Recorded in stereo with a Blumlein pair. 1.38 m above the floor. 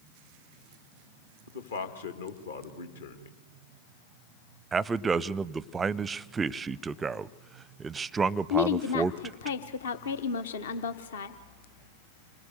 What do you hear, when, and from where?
1.5 s a man speaking: 65° left, 2.5 m
4.7 s a man speaking: 15° right, 0.5 m
8.5 s a woman speaking: 60° left, 1.1 m